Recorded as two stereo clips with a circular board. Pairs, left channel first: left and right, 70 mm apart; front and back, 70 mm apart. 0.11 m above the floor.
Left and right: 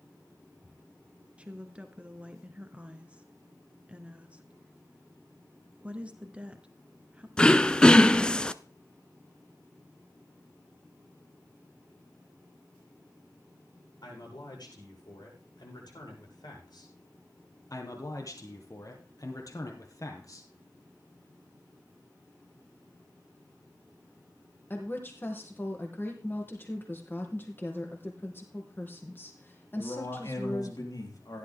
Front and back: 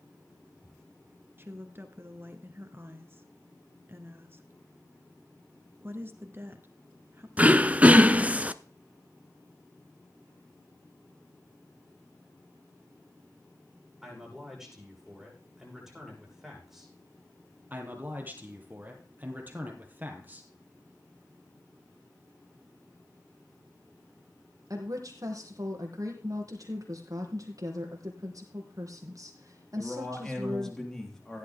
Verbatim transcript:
She looked up with a light in her eyes and asked, "What is the debt? How I am obliged to you for it, and return it with thanks. I am obliged to you for it, and return it with thanks." At which festival a great multitude was gotten together of the principal persons, and raw such as animals were beneath are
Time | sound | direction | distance
1.4 | a woman speaking | 150° right | 1.5 m
7.4 | throat clearing | 150° left | 0.6 m
14.0 | a man speaking | 95° left | 7 m
17.7 | a man speaking | 120° left | 2.5 m
24.7 | a woman speaking | 150° left | 3.5 m
29.8 | a man speaking | 80° left | 3.5 m